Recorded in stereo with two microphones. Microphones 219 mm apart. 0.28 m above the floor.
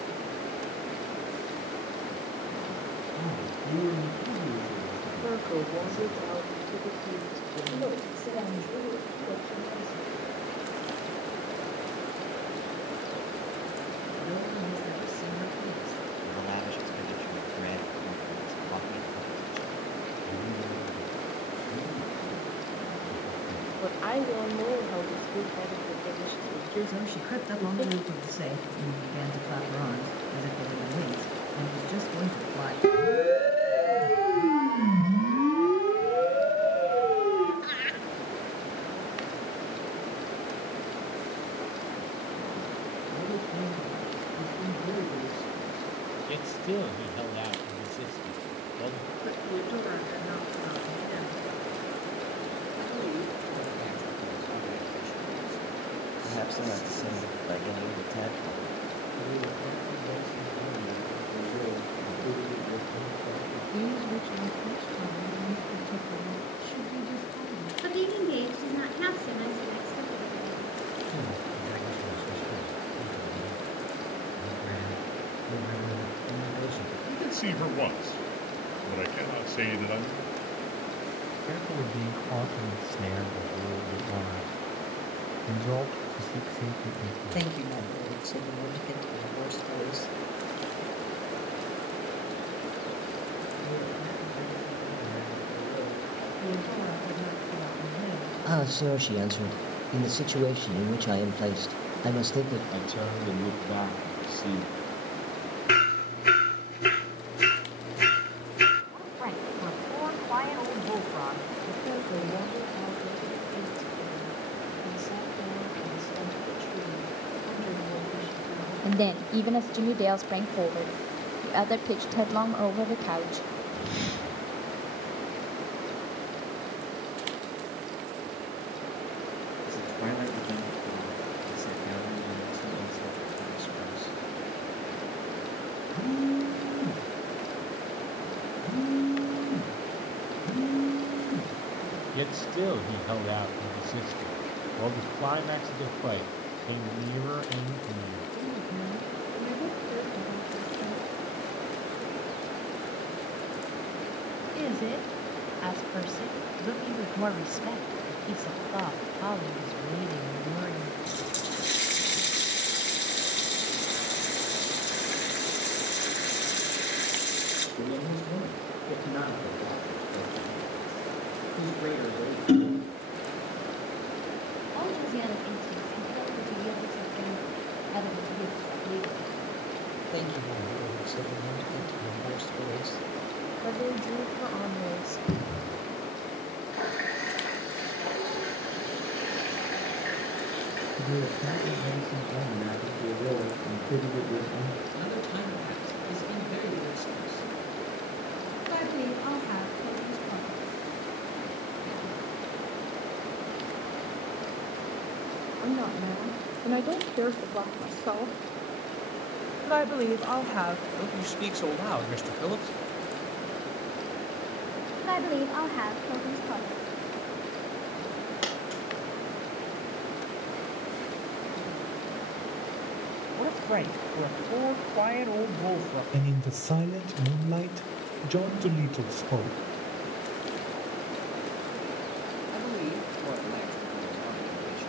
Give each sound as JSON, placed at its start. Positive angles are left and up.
{"t": 3.2, "sound": "a man speaking", "side_deg": 55, "distance_m": 5.0}
{"t": 5.2, "sound": "a woman speaking", "side_deg": -15, "distance_m": 1.0}
{"t": 7.7, "sound": "a woman speaking", "side_deg": 20, "distance_m": 8.0}
{"t": 14.2, "sound": "a woman speaking", "side_deg": 50, "distance_m": 4.5}
{"t": 16.2, "sound": "a man speaking", "side_deg": 35, "distance_m": 1.7}
{"t": 20.2, "sound": "a man speaking", "side_deg": 70, "distance_m": 4.5}
{"t": 23.8, "sound": "a woman speaking", "side_deg": 10, "distance_m": 1.2}
{"t": 26.9, "sound": "a man speaking", "side_deg": -10, "distance_m": 3.0}
{"t": 32.8, "sound": "a siren", "side_deg": 50, "distance_m": 3.5}
{"t": 37.6, "sound": "laughter", "side_deg": 45, "distance_m": 2.0}
{"t": 43.1, "sound": "a man speaking", "side_deg": 55, "distance_m": 9.0}
{"t": 46.3, "sound": "a man speaking", "side_deg": 30, "distance_m": 1.0}
{"t": 49.2, "sound": "a woman speaking", "side_deg": 70, "distance_m": 3.0}
{"t": 52.8, "sound": "a man speaking", "side_deg": -40, "distance_m": 1.9}
{"t": 56.2, "sound": "a man speaking", "side_deg": 25, "distance_m": 1.8}
{"t": 59.2, "sound": "a man speaking", "side_deg": 80, "distance_m": 8.5}
{"t": 63.7, "sound": "a woman speaking", "side_deg": 25, "distance_m": 3.5}
{"t": 67.8, "sound": "a woman speaking", "side_deg": 65, "distance_m": 4.0}
{"t": 71.1, "sound": "a man speaking", "side_deg": 60, "distance_m": 3.0}
{"t": 77.1, "sound": "a man speaking", "side_deg": 40, "distance_m": 1.3}
{"t": 81.5, "sound": "a man speaking", "side_deg": 0, "distance_m": 1.2}
{"t": 87.3, "sound": "a woman speaking", "side_deg": 45, "distance_m": 1.4}
{"t": 93.6, "sound": "a man speaking", "side_deg": 65, "distance_m": 5.0}
{"t": 96.2, "sound": "a woman speaking", "side_deg": 35, "distance_m": 2.5}
{"t": 98.5, "sound": "a man speaking", "side_deg": -20, "distance_m": 1.2}
{"t": 102.7, "sound": "a man speaking", "side_deg": 20, "distance_m": 2.0}
{"t": 105.7, "sound": "hammering", "side_deg": 45, "distance_m": 1.1}
{"t": 108.9, "sound": "a woman speaking", "side_deg": -10, "distance_m": 2.5}
{"t": 111.8, "sound": "a woman speaking", "side_deg": 35, "distance_m": 1.8}
{"t": 118.8, "sound": "a woman speaking", "side_deg": -15, "distance_m": 1.0}
{"t": 123.7, "sound": "a whoosh", "side_deg": 65, "distance_m": 2.5}
{"t": 129.7, "sound": "a man speaking", "side_deg": 60, "distance_m": 4.5}
{"t": 135.9, "sound": "a phone buzzing", "side_deg": 50, "distance_m": 6.0}
{"t": 142.1, "sound": "a man speaking", "side_deg": -20, "distance_m": 1.0}
{"t": 148.3, "sound": "a woman speaking", "side_deg": 40, "distance_m": 5.5}
{"t": 154.6, "sound": "a woman speaking", "side_deg": -5, "distance_m": 1.5}
{"t": 161.1, "sound": "a running tap", "side_deg": 55, "distance_m": 2.5}
{"t": 167.8, "sound": "a man speaking", "side_deg": 75, "distance_m": 4.0}
{"t": 172.5, "sound": "hammering", "side_deg": 30, "distance_m": 3.0}
{"t": 174.7, "sound": "a woman speaking", "side_deg": 35, "distance_m": 6.5}
{"t": 180.1, "sound": "a woman speaking", "side_deg": 25, "distance_m": 1.4}
{"t": 183.6, "sound": "a woman speaking", "side_deg": 10, "distance_m": 0.9}
{"t": 185.3, "sound": "a cupboard door", "side_deg": 70, "distance_m": 2.0}
{"t": 186.7, "sound": "a running tap", "side_deg": 75, "distance_m": 3.0}
{"t": 191.0, "sound": "a man speaking", "side_deg": 5, "distance_m": 5.5}
{"t": 194.9, "sound": "a man speaking", "side_deg": 55, "distance_m": 3.5}
{"t": 198.7, "sound": "a woman speaking", "side_deg": 45, "distance_m": 3.0}
{"t": 205.6, "sound": "a woman speaking", "side_deg": -20, "distance_m": 1.6}
{"t": 209.7, "sound": "a woman speaking", "side_deg": -10, "distance_m": 1.4}
{"t": 211.0, "sound": "a man speaking", "side_deg": 0, "distance_m": 0.9}
{"t": 215.0, "sound": "a woman speaking", "side_deg": -10, "distance_m": 2.5}
{"t": 218.4, "sound": "a dropped coin", "side_deg": 65, "distance_m": 5.5}
{"t": 223.4, "sound": "a woman speaking", "side_deg": -40, "distance_m": 1.2}
{"t": 226.1, "sound": "a man speaking", "side_deg": -30, "distance_m": 1.1}
{"t": 232.5, "sound": "a man speaking", "side_deg": -20, "distance_m": 2.0}